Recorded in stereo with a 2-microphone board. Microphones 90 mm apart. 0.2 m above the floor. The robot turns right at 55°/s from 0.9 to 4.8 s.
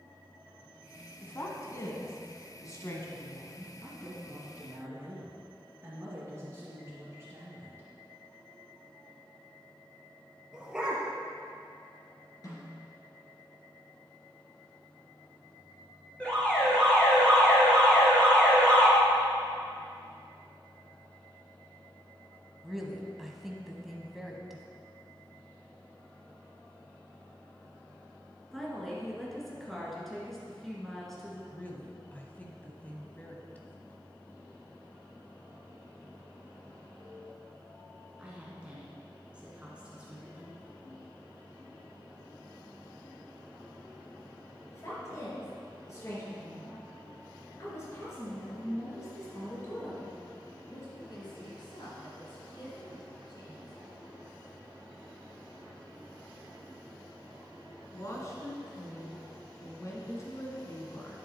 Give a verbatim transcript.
The fact is, the stranger began, I don't want to marry Ellen, and Mother doesn't seem to understand that. Really, I think the thing very different. Finally, he lent us a car to take us the few miles to the... Really, I think the thing very different. I haven't done it, said Constance wearily. Fact is, the stranger began, I was passing there and noticed this other door. Which convinced you yourself that this was different, she answered. Washed and clean, and went into a flea market.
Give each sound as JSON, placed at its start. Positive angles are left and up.
{"t": 1.2, "sound": "a woman speaking", "azimuth_deg": 30, "distance_m": 1.5}
{"t": 3.8, "sound": "a man speaking", "azimuth_deg": 165, "distance_m": 2.5}
{"t": 10.5, "sound": "a dog barking", "side_deg": -5, "distance_m": 2.0}
{"t": 12.4, "sound": "a snare drum", "side_deg": 45, "distance_m": 3.5}
{"t": 16.2, "sound": "an alarm", "side_deg": 15, "distance_m": 3.5}
{"t": 22.6, "sound": "a woman speaking", "side_deg": 0, "distance_m": 1.1}
{"t": 28.5, "sound": "a woman speaking", "side_deg": 0, "distance_m": 2.5}
{"t": 31.5, "sound": "a woman speaking", "side_deg": 20, "distance_m": 1.0}
{"t": 38.2, "sound": "a woman speaking", "side_deg": -10, "distance_m": 2.5}
{"t": 44.7, "sound": "a woman speaking", "side_deg": 35, "distance_m": 3.5}
{"t": 51.0, "sound": "a woman speaking", "side_deg": 55, "distance_m": 3.0}
{"t": 57.9, "sound": "a woman speaking", "side_deg": 35, "distance_m": 1.7}